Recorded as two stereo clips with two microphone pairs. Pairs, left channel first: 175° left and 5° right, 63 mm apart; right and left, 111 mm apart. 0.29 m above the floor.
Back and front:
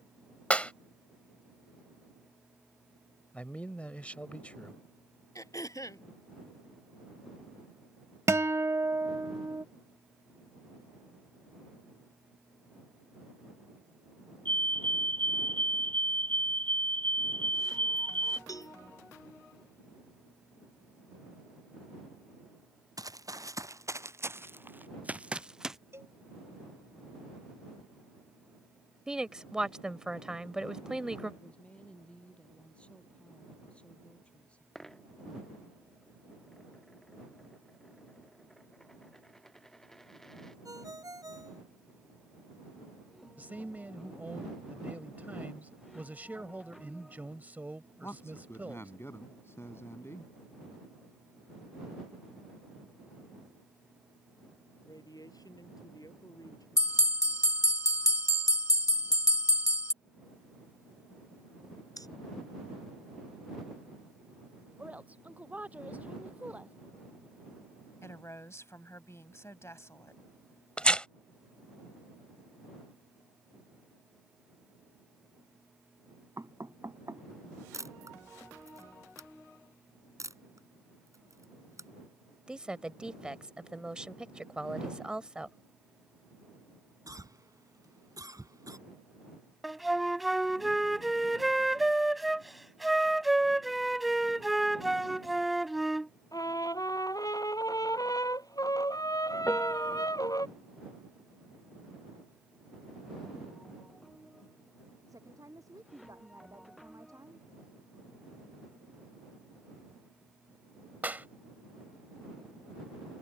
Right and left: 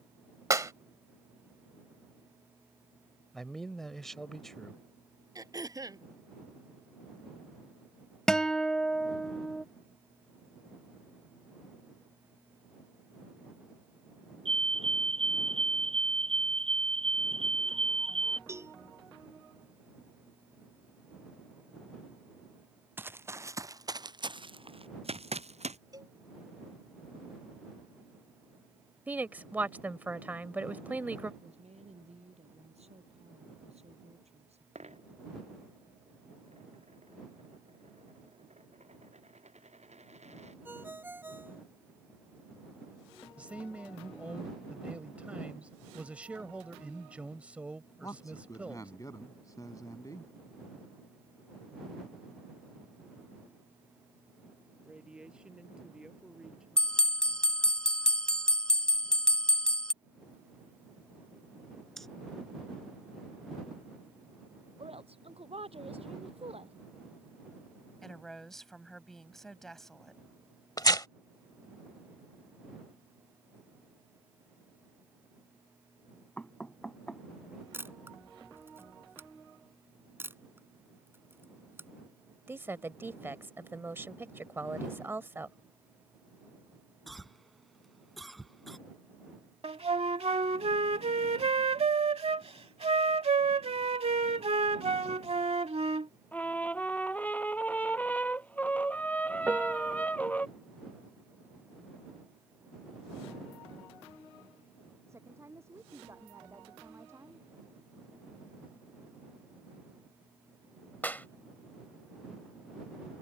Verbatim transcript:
I mean that it shall be true. Phoenix watched them for a time, but it was plainly gr- The same man who owned the Daily Times was a shareholder in Jones Soap or Lots Smith's of good Pills. Man get 'em, says Andy. Radiation into the upper region. Uncle Roger is trying to fool us. It arose from her being so desolate. These are the defects of the motion picture qualities also.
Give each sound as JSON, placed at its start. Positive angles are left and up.
{"t": 0.5, "sound": "a clap", "azimuth_deg": 125}
{"t": 3.3, "sound": "a man speaking", "azimuth_deg": -170}
{"t": 5.3, "sound": "throat clearing", "azimuth_deg": 145}
{"t": 8.3, "sound": "a guitar", "azimuth_deg": -10}
{"t": 14.4, "sound": "a fire alarm", "azimuth_deg": 115}
{"t": 18.5, "sound": "a cowbell", "azimuth_deg": 155}
{"t": 23.0, "sound": "running footsteps", "azimuth_deg": 20}
{"t": 25.9, "sound": "a cowbell", "azimuth_deg": 40}
{"t": 29.1, "sound": "a woman speaking", "azimuth_deg": 50}
{"t": 31.4, "sound": "a woman speaking", "azimuth_deg": 105}
{"t": 34.8, "sound": "a dropped coin", "azimuth_deg": 95}
{"t": 40.6, "sound": "a ringtone", "azimuth_deg": 20}
{"t": 43.4, "sound": "a man speaking", "azimuth_deg": 25}
{"t": 48.0, "sound": "a man speaking", "azimuth_deg": -140}
{"t": 54.8, "sound": "a woman speaking", "azimuth_deg": 170}
{"t": 56.8, "sound": "a bell", "azimuth_deg": -170}
{"t": 62.0, "sound": "breathing", "azimuth_deg": -175}
{"t": 64.8, "sound": "a woman speaking", "azimuth_deg": 65}
{"t": 68.0, "sound": "a woman speaking", "azimuth_deg": -175}
{"t": 70.8, "sound": "tearing paper", "azimuth_deg": -115}
{"t": 76.4, "sound": "knocking", "azimuth_deg": -10}
{"t": 77.7, "sound": "a camera shutter", "azimuth_deg": 20}
{"t": 82.5, "sound": "a woman speaking", "azimuth_deg": 50}
{"t": 87.1, "sound": "a cough", "azimuth_deg": 0}
{"t": 89.6, "sound": "a flute", "azimuth_deg": 85}
{"t": 96.3, "sound": "a trumpet", "azimuth_deg": -165}
{"t": 99.5, "sound": "a piano", "azimuth_deg": 155}
{"t": 105.1, "sound": "a woman speaking", "azimuth_deg": 25}
{"t": 111.0, "sound": "a clap", "azimuth_deg": -30}